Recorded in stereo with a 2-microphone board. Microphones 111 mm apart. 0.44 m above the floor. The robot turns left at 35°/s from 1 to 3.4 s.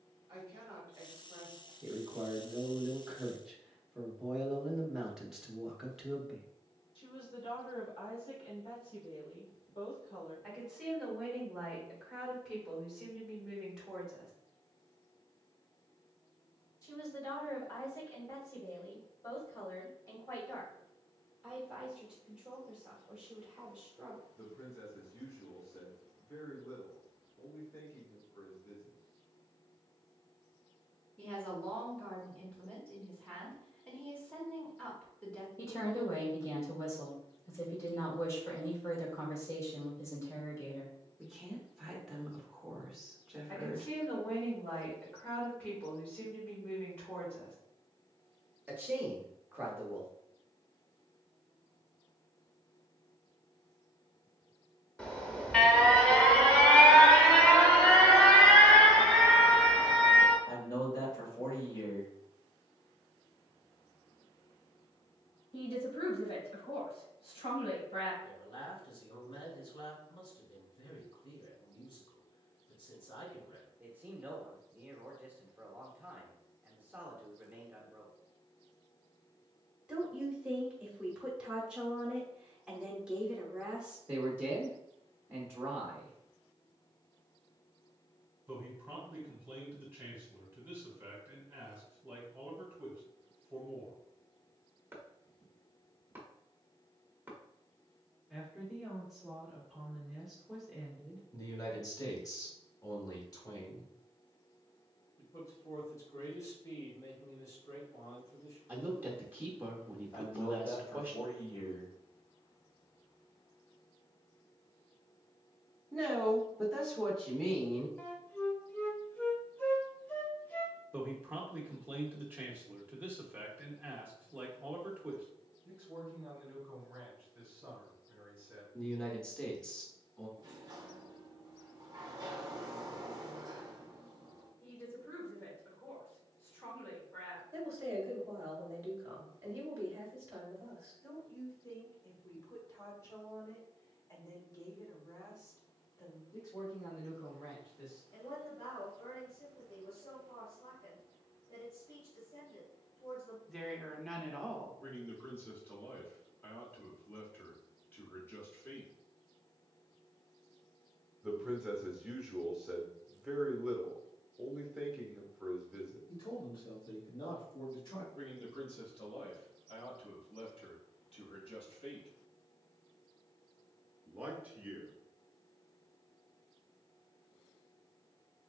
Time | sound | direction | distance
0.3 | a woman speaking | 30° right (ahead or behind) | 1.8 m
1.8 | a man speaking | 115° right | 0.8 m
7.0 | a woman speaking | 60° left (ahead or behind) | 1.9 m
10.4 | a woman speaking | 5° right (ahead or behind) | 1.6 m
16.8 | a woman speaking | 35° left (ahead or behind) | 1.9 m
21.4 | a woman speaking | 10° right (ahead or behind) | 1.3 m
24.4 | a man speaking | 25° left (ahead or behind) | 1.5 m
31.2 | a woman speaking | 10° left (ahead or behind) | 1.5 m
35.6 | a woman speaking | 25° left (ahead or behind) | 1.2 m
41.2 | a woman speaking | 5° right (ahead or behind) | 1.4 m
43.5 | a woman speaking | 15° left (ahead or behind) | 1.6 m
48.7 | a man speaking | 20° right (ahead or behind) | 1.0 m
55.0 | an alarm | 10° left (ahead or behind) | 0.7 m
60.5 | a man speaking | 35° left (ahead or behind) | 1.8 m
65.5 | a woman speaking | 65° left (ahead or behind) | 1.9 m
68.2 | a man speaking | 50° left (ahead or behind) | 1.7 m
73.8 | a man speaking | 15° right (ahead or behind) | 0.9 m
79.9 | a woman speaking | 10° right (ahead or behind) | 1.2 m
84.1 | a man speaking | 20° right (ahead or behind) | 0.8 m
88.5 | a man speaking | 20° right (ahead or behind) | 1.6 m
94.9 | chopping | 20° right (ahead or behind) | 0.7 m
98.3 | a woman speaking | centre (ahead or behind) | 0.9 m
101.3 | a man speaking | 30° left (ahead or behind) | 1.0 m
105.2 | a man speaking | 30° left (ahead or behind) | 1.8 m
108.7 | a woman speaking | 20° right (ahead or behind) | 0.8 m
110.1 | a man speaking | 40° left (ahead or behind) | 1.7 m
115.9 | a woman speaking | 5° left (ahead or behind) | 0.9 m
118.0 | a flute | 15° left (ahead or behind) | 0.5 m
120.9 | a man speaking | 15° right (ahead or behind) | 0.7 m
125.7 | a man speaking | 20° right (ahead or behind) | 1.7 m
128.7 | a man speaking | 5° left (ahead or behind) | 0.8 m
130.4 | a sliding door | 35° right (ahead or behind) | 0.7 m
134.6 | a woman speaking | 20° left (ahead or behind) | 1.6 m
137.5 | a woman speaking | 25° right (ahead or behind) | 1.3 m
141.0 | a woman speaking | 30° left (ahead or behind) | 1.2 m
146.3 | a man speaking | 30° left (ahead or behind) | 0.8 m
148.1 | a woman speaking | 40° left (ahead or behind) | 2.0 m
153.5 | a woman speaking | 5° left (ahead or behind) | 0.7 m
154.8 | a man speaking | 20° left (ahead or behind) | 0.8 m
161.2 | a man speaking | 10° right (ahead or behind) | 0.9 m
166.1 | a man speaking | 45° left (ahead or behind) | 2.0 m
168.1 | a man speaking | 65° left (ahead or behind) | 1.9 m
174.1 | a man speaking | 15° right (ahead or behind) | 0.7 m